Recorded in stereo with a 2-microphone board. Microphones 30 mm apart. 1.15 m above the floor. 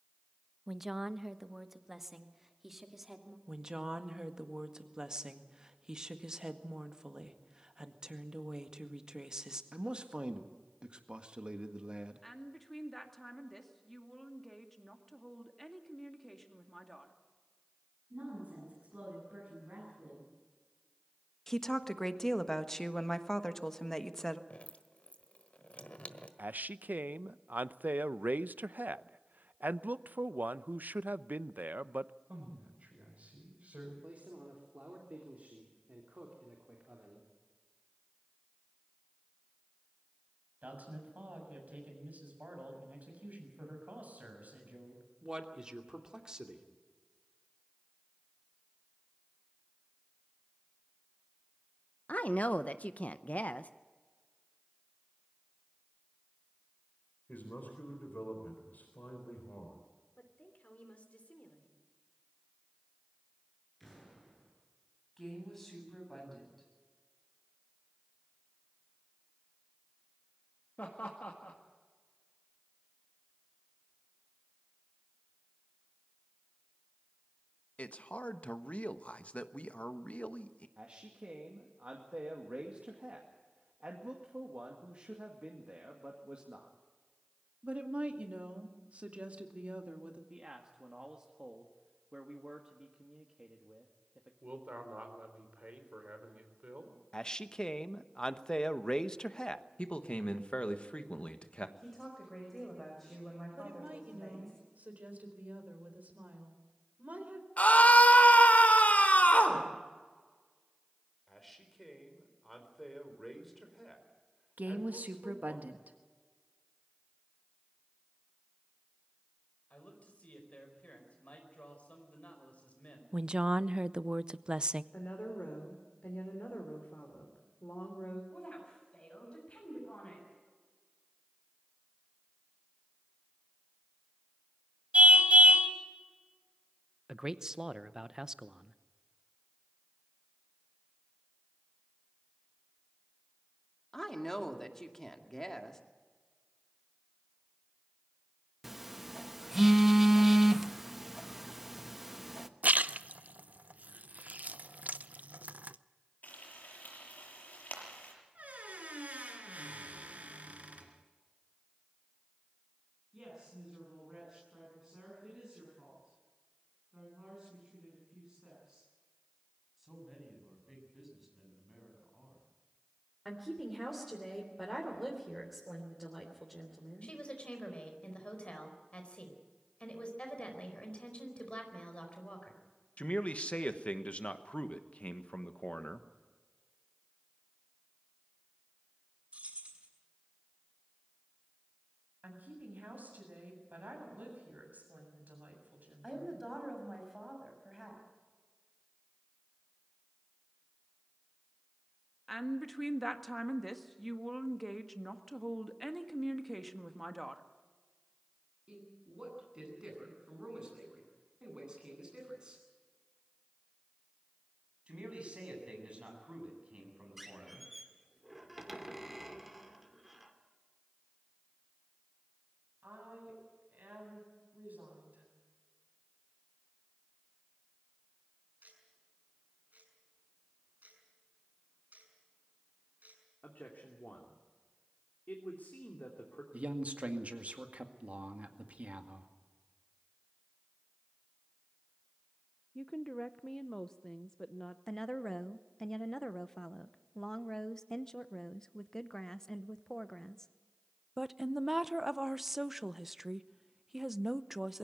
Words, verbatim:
When John heard the words of blessing, he shook his head. When John heard the words of blessing, he shook his head mournfully and turned away to retrace his... I must find him, expostulated the lad. And between that time and this, you will engage not to hold any communication with my daughter. Nonsense, exploded Bertie wrathfully. He talked a great deal about you when my father told him that you'd said... As she came, Anthea raised her head and looked for one who should have been there, but... Oh, entry, I see. Sir, place them on a floured baking sheet and cook in a quick oven. Dodson and Fogg have taken Missus Bartle in execution for her cause, sir, said Job. What is your perplexity? I know that you can't guess. His muscular development was finely hard. But think how he must dissimulate. Game was superabundant. Ha ha ha ha! It's hard to realize that we are really... As she came, Anthea raised her head and looked for one who should have been there but was not. But it might, you know, suggested the other with a... He asked when all was told where we were to be communicated with. If it... Wilt thou not let me pay for having it filled? As she came, Anthea raised her head. People came in fairly frequently to Cap... He talked a great deal about you when my father told him things, suggested the other with a smile. Might have... Ah! As she came, Anthea raised her head. Game was superabundant. I looked to see if their appearance might draw some of the Nautilus's men. When John heard the words of blessing, another row, and yet another row followed. Long rows. Without fail, depend upon it. A great slaughter about Ascalon. I know that you can't guess. Yes, miserable wretch, Striker, sir, it is your fault. Danglars retreated a few steps. So many of our big businessmen in America are. I'm keeping house today, but I don't live here, explained the delightful gentleman. She was a chambermaid in the hotel at sea, and it was evidently her intention to blackmail Doctor Walker. To merely say a thing does not prove it, came from the coroner. I'm keeping house today, but I don't live here, explained the delightful gentleman. I am the daughter of my father, perhaps. And between that time and this, you will engage not to hold any communication with my daughter. In what did it differ from Roma's theory, and whence came this difference? To merely say a thing does not prove it, came from the coroner. I am resigned. Objection one. It would seem that the... The young strangers were kept long at the piano. You can direct me in most things, but not... Another row, and yet another row followed. Long rows and short rows, with good grass and with poor grass. But in the matter of our social history, he has no choice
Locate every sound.
0.7 s a woman speaking: 10° right (ahead or behind), 0.7 m
3.5 s a woman speaking: 25° right (ahead or behind), 1.8 m
9.7 s a man speaking: 35° right (ahead or behind), 1.7 m
12.2 s a woman speaking: 5° left (ahead or behind), 2.5 m
18.1 s a woman speaking: 40° right (ahead or behind), 9.5 m
21.5 s a woman speaking: 15° left (ahead or behind), 1.3 m
24.5 s dripping: 45° left (ahead or behind), 1.4 m
26.4 s a man speaking: 80° right, 0.6 m
32.3 s a man speaking: 65° right (ahead or behind), 6 m
34.0 s a man speaking: 55° right (ahead or behind), 3.5 m
40.6 s a man speaking: 65° right (ahead or behind), 7 m
45.2 s a man speaking: 25° right (ahead or behind), 2.5 m
52.1 s a woman speaking: 60° left (ahead or behind), 0.6 m
57.3 s a man speaking: 75° left (ahead or behind), 4 m
60.2 s a woman speaking: 55° left (ahead or behind), 4 m
63.8 s an explosion: 5° left (ahead or behind), 9.5 m
65.2 s a woman speaking: 10° left (ahead or behind), 9.5 m
70.8 s laughter: 65° left (ahead or behind), 2 m
77.8 s a man speaking: 50° left (ahead or behind), 1.1 m
80.8 s a man speaking: 45° right (ahead or behind), 2 m
87.6 s a woman speaking: 50° right (ahead or behind), 2.5 m
90.3 s a man speaking: 25° right (ahead or behind), 1.7 m
94.4 s a man speaking: 55° right (ahead or behind), 4 m
97.1 s a man speaking: 25° left (ahead or behind), 0.9 m
99.8 s a man speaking: 40° left (ahead or behind), 1.5 m
101.8 s a woman speaking: 10° left (ahead or behind), 5.5 m
103.5 s a woman speaking: 65° right (ahead or behind), 4 m
107.6 s a scream: 60° left (ahead or behind), 3.5 m
111.3 s a man speaking: 5° left (ahead or behind), 4.5 m
114.6 s a woman speaking: 70° right (ahead or behind), 1.5 m
119.7 s a man speaking: 50° left (ahead or behind), 5.5 m
123.1 s a woman speaking: 30° right (ahead or behind), 0.6 m
124.9 s a woman speaking: 70° left (ahead or behind), 3.5 m
128.3 s a woman speaking: 35° left (ahead or behind), 7 m
134.9 s a car horn: 45° right (ahead or behind), 3 m
137.1 s a man speaking: 20° right (ahead or behind), 0.8 m
143.9 s a woman speaking: 15° left (ahead or behind), 2 m
148.6 s a phone buzzing: 10° right (ahead or behind), 1.0 m
152.6 s a splash: 65° right (ahead or behind), 0.5 m
156.2 s frying: 75° left (ahead or behind), 6 m
158.3 s a squeak: 60° right (ahead or behind), 2.5 m
163.1 s a woman speaking: 10° right (ahead or behind), 9.5 m
169.8 s a man speaking: 5° right (ahead or behind), 7.5 m
173.2 s a woman speaking: centre (ahead or behind), 3 m
177.0 s a woman speaking: 40° left (ahead or behind), 4.5 m
183.0 s a man speaking: 50° left (ahead or behind), 1.4 m
189.3 s keys jangling: 50° right (ahead or behind), 5.5 m
192.2 s a woman speaking: 75° right (ahead or behind), 8 m
196.0 s a woman speaking: 5° right (ahead or behind), 6 m
202.3 s a woman speaking: 5° left (ahead or behind), 1.4 m
208.7 s a man speaking: 30° right (ahead or behind), 10 m
214.9 s a man speaking: 40° right (ahead or behind), 7.5 m
217.2 s a squeak: 5° right (ahead or behind), 2.5 m
222.8 s a woman speaking: 85° right, 9 m
228.6 s ticking: 80° right, 6.5 m
233.4 s a man speaking: 75° left (ahead or behind), 2.5 m
236.5 s a man speaking: 55° right (ahead or behind), 2 m
242.8 s a woman speaking: 20° left (ahead or behind), 0.6 m
244.9 s a woman speaking: 20° left (ahead or behind), 0.8 m
251.2 s a woman speaking: 10° right (ahead or behind), 0.6 m